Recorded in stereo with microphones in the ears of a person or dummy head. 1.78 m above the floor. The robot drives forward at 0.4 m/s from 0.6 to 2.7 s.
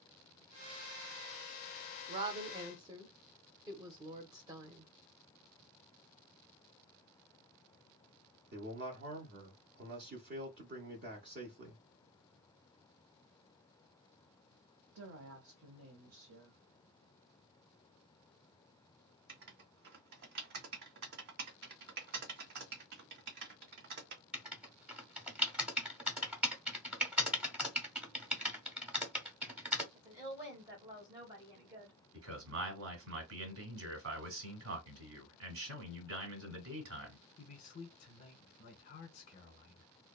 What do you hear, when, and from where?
2.1 s a woman speaking: 35° right (ahead or behind), 0.5 m; by 4.9 s 25° right (ahead or behind), 0.7 m
8.5 s a man speaking: 60° right (ahead or behind), 0.7 m
14.9 s a woman speaking: 75° right (ahead or behind), 0.8 m
19.3 s writing: 60° right (ahead or behind), 0.7 m
24.3 s writing: 5° right (ahead or behind), 0.7 m
29.9 s a woman speaking: 20° right (ahead or behind), 1.3 m
32.1 s a man speaking: 80° right, 1.5 m
37.4 s a man speaking: 35° left (ahead or behind), 0.8 m